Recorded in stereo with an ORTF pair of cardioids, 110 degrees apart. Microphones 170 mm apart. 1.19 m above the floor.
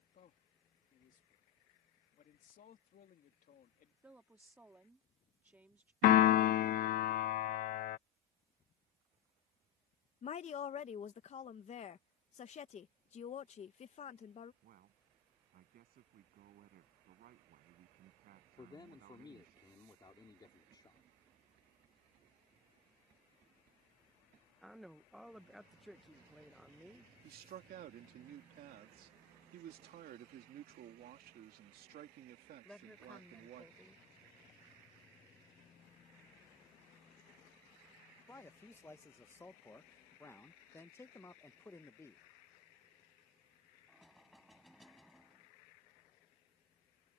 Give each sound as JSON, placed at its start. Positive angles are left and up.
{"t": 0.1, "sound": "a man speaking", "azimuth_deg": 55}
{"t": 4.0, "sound": "a woman speaking", "azimuth_deg": -10}
{"t": 6.0, "sound": "a piano", "azimuth_deg": 60}
{"t": 10.2, "sound": "a woman speaking", "azimuth_deg": 40}
{"t": 14.6, "sound": "a man speaking", "azimuth_deg": -60}
{"t": 18.6, "sound": "a man speaking", "azimuth_deg": 25}
{"t": 24.6, "sound": "a man speaking", "azimuth_deg": 0}
{"t": 27.2, "sound": "a man speaking", "azimuth_deg": -65}
{"t": 32.6, "sound": "a woman speaking", "azimuth_deg": 5}
{"t": 38.3, "sound": "a man speaking", "azimuth_deg": 15}
{"t": 43.9, "sound": "knocking", "azimuth_deg": 0}